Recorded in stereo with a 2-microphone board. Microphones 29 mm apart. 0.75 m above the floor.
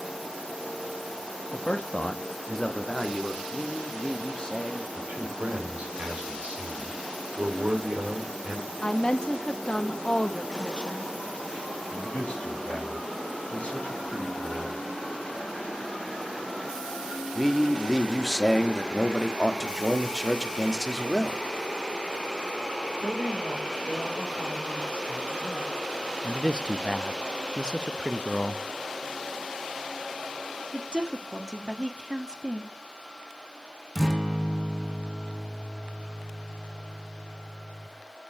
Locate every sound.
1.5 s a man speaking: 50° left (ahead or behind), 0.9 m; by 3.4 s centre (ahead or behind), 1.9 m
3.5 s a man speaking: 25° left (ahead or behind), 0.8 m
5.0 s a man speaking: 50° right (ahead or behind), 2.5 m
8.8 s a woman speaking: 35° left (ahead or behind), 1.1 m
11.9 s a man speaking: 45° left (ahead or behind), 5 m
17.4 s a man speaking: centre (ahead or behind), 1.3 m
23.0 s a woman speaking: 35° left (ahead or behind), 3.5 m
26.2 s a man speaking: 30° left (ahead or behind), 0.5 m
30.7 s a woman speaking: 30° right (ahead or behind), 1.4 m
34.0 s a guitar: 5° right (ahead or behind), 3 m